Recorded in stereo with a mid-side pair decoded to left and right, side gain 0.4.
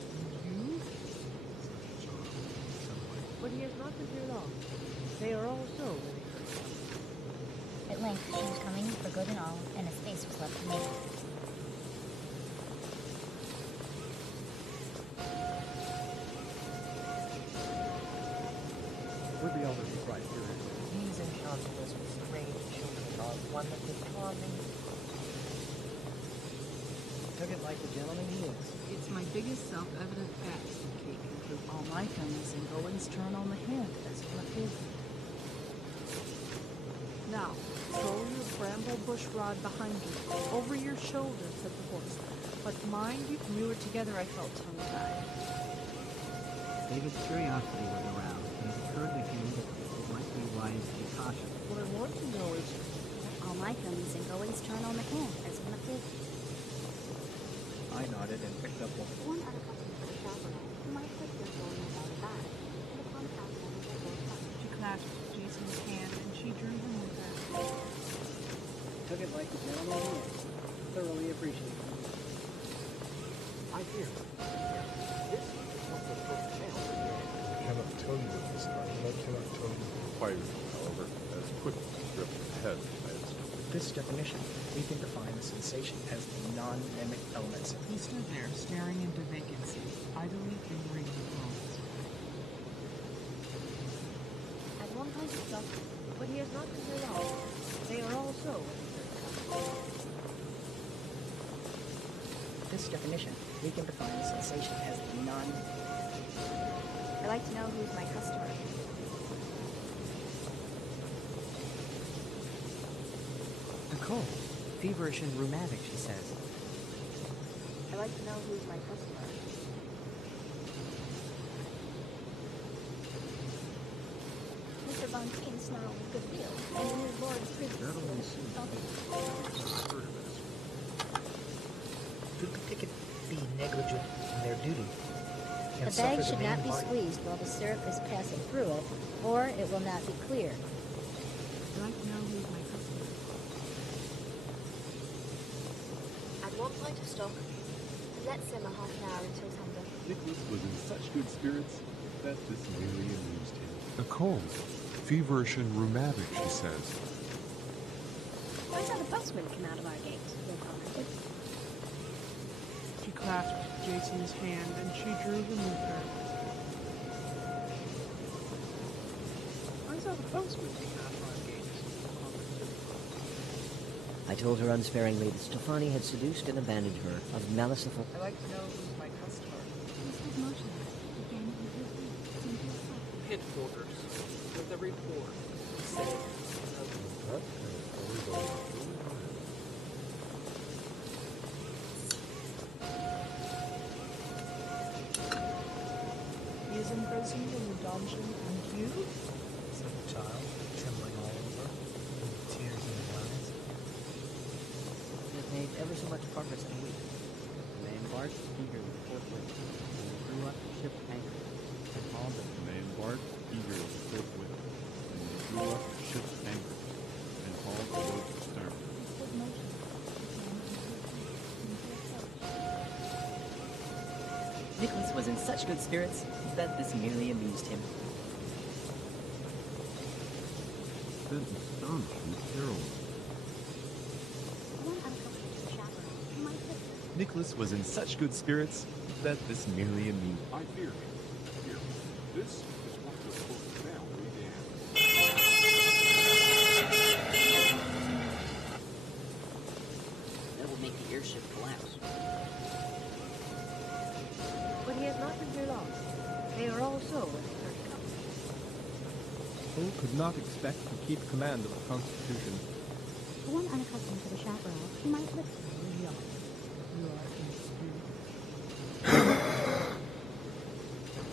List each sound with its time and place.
0.1 s a man speaking: 30° right; by 3.3 s 35° right
3.4 s a woman speaking: 5° right
7.9 s a woman speaking: 5° right
19.4 s a man speaking: 55° right
20.9 s a woman speaking: 20° right
27.3 s a man speaking: 40° left
28.9 s a woman speaking: 25° right
31.7 s a woman speaking: 40° left
37.3 s a woman speaking: 30° right
43.5 s a woman speaking: 15° left
46.9 s a man speaking: 45° right
51.7 s a man speaking: 50° left
53.4 s a woman speaking: 10° right
57.9 s a man speaking: 35° left
59.2 s a woman speaking: 5° left
64.6 s a woman speaking: 60° right
69.0 s a man speaking: 35° left
73.7 s a man speaking: 35° right
77.4 s a man speaking: 60° left
80.2 s a man speaking: 40° right
83.6 s a man speaking: 15° left
87.9 s a woman speaking: 5° left
94.8 s a woman speaking: 30° left
96.2 s a woman speaking: 25° right
102.6 s a man speaking: 65° right
107.2 s a woman speaking: 45° left
113.9 s a man speaking: 30° left
117.9 s a woman speaking: 5° left
124.8 s a woman speaking: 60° left
127.8 s a man speaking: straight ahead
129.4 s a squeak: 35° right
132.4 s a man speaking: 10° right
135.8 s a woman speaking: 5° left
141.8 s a woman speaking: 45° right
146.4 s a woman speaking: 20° right
150.0 s a man speaking: 50° right
154.0 s a man speaking: 50° right
158.7 s a woman speaking: 65° right
163.0 s a woman speaking: 45° right
169.9 s a woman speaking: 10° left
174.3 s a man speaking: 65° right
178.1 s a woman speaking: straight ahead
180.0 s a woman speaking: 30° right
183.1 s a woman speaking: 45° left
187.0 s a man speaking: 35° right
192.0 s a pop: 5° right
196.7 s a woman speaking: straight ahead
198.5 s a man speaking: 30° left
205.3 s a man speaking: 5° right
207.8 s a man speaking: 60° right
212.6 s a man speaking: 50° right
219.0 s a woman speaking: 60° right
224.8 s a man speaking: 40° right
231.3 s a man speaking: 15° right
234.8 s a woman speaking: 65° left
237.2 s a man speaking: 45° right
240.5 s a man speaking: 15° left
244.9 s a car horn: 15° left
250.6 s a man speaking: 70° left
254.9 s a woman speaking: straight ahead
259.8 s a man speaking: straight ahead
263.5 s a woman speaking: 30° left
265.6 s a woman speaking: 65° right
269.0 s breathing: 40° left